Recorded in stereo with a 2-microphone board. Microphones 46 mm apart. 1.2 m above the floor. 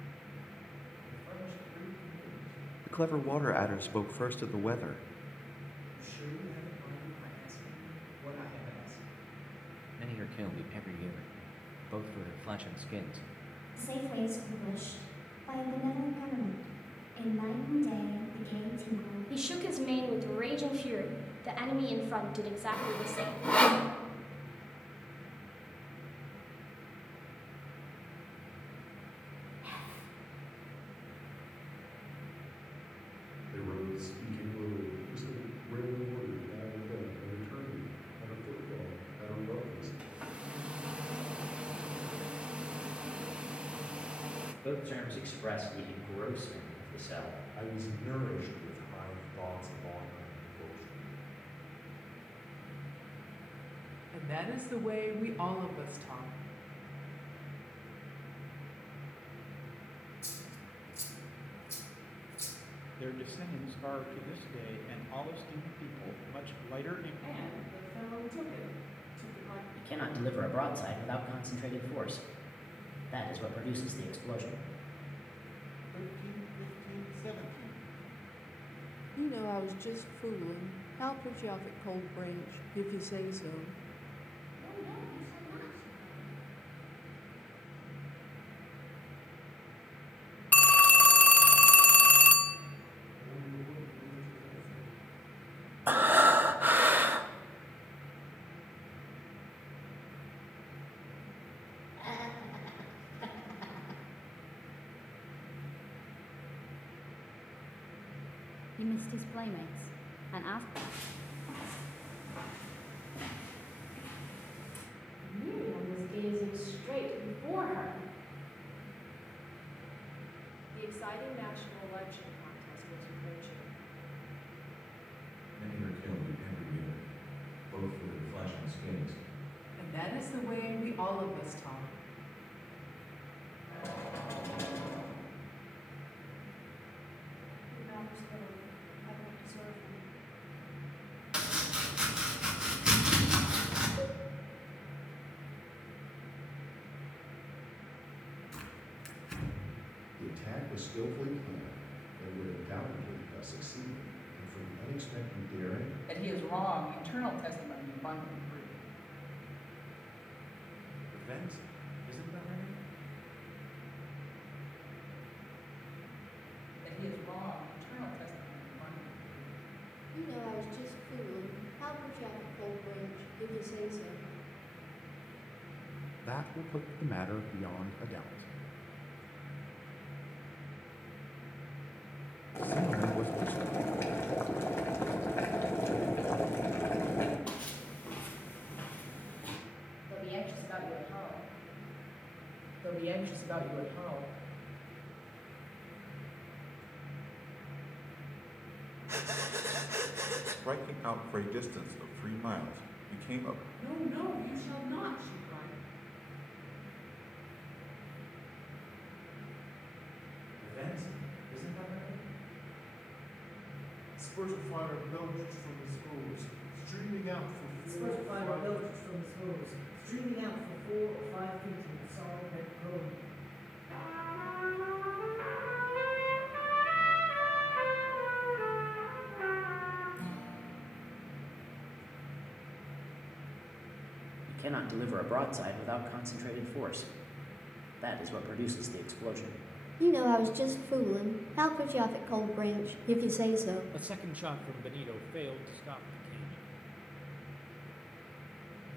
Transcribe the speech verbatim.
The clever water adder spoke first of the weather. Sure you haven't mind my asking what I have asked? Many are killed every year, both for their flesh and skins. Safe ways published by a benevolent government. In night and day, the gay tingle. He shook his mane with rage and fury. The enemy in front did exactly the same. Speaking word, was the rare word out of them, an attorney, at a football, at a breakfast. Both terms express the engrossment of the cell. I was nourished with high thoughts of honor and devotion. And that is the way we all of us talk. Their descendants are to this day an all-esteemed people, much lighter in and the fellow tilted. You cannot deliver a broadside without concentrated force. That is what produces the explosion. thirteen, fifteen, seventeen. You know, I was just fooling. I'll put you off at Cold Branch, if you say so. He missed his playmates and asked them. Miriam was gazing straight before her. The exciting national election contest was approaching. Many are killed every year, both for their flesh and skins. And that is the way we all of us talk. The attack was skillfully planned and would undoubtedly have succeeded, and for the unexpected daring that he is wrong, eternal testimony abundantly free. Event, isn't that right? That he is wrong, eternal testimony abundantly free. You know, I was just fooling. How would you have a Cold Branch if you say so? That will put the matter beyond a doubt. Someone was They'll be anxious about you at home. They'll be anxious about you at home. Striking out for a distance of three miles, we came up. No, no, you shall not, she cried. Event, isn't that right? Spurs of fire belched from the schools, streaming out for four Spurs of fire belched from the schools, streaming out for four or five feet in the solid red cone. You cannot deliver a broadside without concentrated force. That is what produces the explosion. You know, I was just fooling. I'll put you off at Cold Branch, if you say so. A second shot from Benito failed to stop the canyon.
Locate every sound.
1.0 s a man speaking: 45° right (ahead or behind), 5 m; by 3.9 s 15° right (ahead or behind), 4.5 m
2.9 s a man speaking: 45° left (ahead or behind), 0.5 m
5.9 s a man speaking: 60° right (ahead or behind), 4.5 m
10.0 s a man speaking: 25° right (ahead or behind), 0.8 m
13.8 s a woman speaking: 80° left, 3.5 m
19.3 s a woman speaking: 10° right (ahead or behind), 1.7 m
22.7 s sawing: 30° left (ahead or behind), 1.1 m
29.6 s whispering: 40° right (ahead or behind), 1.9 m
33.5 s a man speaking: 15° right (ahead or behind), 4 m
40.0 s a hair dryer: 25° right (ahead or behind), 0.6 m
44.6 s a man speaking: 40° left (ahead or behind), 2.5 m
47.5 s a man speaking: 65° left (ahead or behind), 3.5 m
54.1 s a woman speaking: 35° right (ahead or behind), 1.3 m
60.2 s a dropped coin: 75° left (ahead or behind), 4 m
63.0 s a man speaking: 35° left (ahead or behind), 1.1 m
67.2 s a woman speaking: 5° left (ahead or behind), 2 m
69.8 s a man speaking: 35° left (ahead or behind), 1.9 m
75.9 s a man speaking: 65° left (ahead or behind), 1.5 m
79.2 s a woman speaking: 70° left (ahead or behind), 0.5 m
84.6 s a woman speaking: 50° right (ahead or behind), 5.5 m
90.5 s a phone ringing: 35° left (ahead or behind), 0.6 m
93.2 s a man speaking: 65° right (ahead or behind), 5.5 m
95.9 s breathing: 45° right (ahead or behind), 0.6 m
102.0 s laughter: 65° left (ahead or behind), 3 m
108.8 s a woman speaking: 45° left (ahead or behind), 0.8 m
110.8 s footsteps: 10° right (ahead or behind), 3.5 m; by 114.8 s 55° left (ahead or behind), 4 m
115.2 s a woman speaking: 25° right (ahead or behind), 4.5 m
120.7 s a woman speaking: 50° left (ahead or behind), 2 m
125.6 s a man speaking: 40° right (ahead or behind), 4 m
129.8 s a woman speaking: 65° left (ahead or behind), 2.5 m
133.7 s knocking: 80° left, 3 m
137.7 s a woman speaking: 80° left, 2.5 m
141.3 s chopping: 15° right (ahead or behind), 2 m
144.0 s a cowbell: 30° right (ahead or behind), 3 m
148.5 s tearing paper: 10° left (ahead or behind), 3 m
150.2 s a man speaking: 30° right (ahead or behind), 4 m
156.1 s a woman speaking: 35° left (ahead or behind), 2.5 m
161.1 s a man speaking: 25° right (ahead or behind), 1.4 m
166.8 s a woman speaking: 85° left, 3.5 m
170.1 s a woman speaking: 85° left, 2.5 m
176.2 s a man speaking: 40° left (ahead or behind), 0.6 m
182.6 s boiling: 65° left (ahead or behind), 1.1 m
187.5 s footsteps: 35° left (ahead or behind), 1.9 m
190.1 s a woman speaking: 35° left (ahead or behind), 2.5 m
192.8 s a woman speaking: 45° right (ahead or behind), 1.8 m
199.1 s breathing: 75° right (ahead or behind), 0.7 m
200.7 s a man speaking: 50° right (ahead or behind), 1.1 m
203.8 s a woman speaking: 70° right (ahead or behind), 5 m
210.6 s a man speaking: 45° right (ahead or behind), 4.5 m
214.2 s a man speaking: 85° left, 2.5 m
217.8 s a man speaking: 50° right (ahead or behind), 4.5 m
223.9 s a trumpet: 20° right (ahead or behind), 3.5 m
230.2 s a guitar: 40° left (ahead or behind), 3 m
234.5 s a man speaking: 80° right, 1.1 m
240.0 s a woman speaking: 55° right (ahead or behind), 0.8 m
243.9 s a man speaking: 30° right (ahead or behind), 0.7 m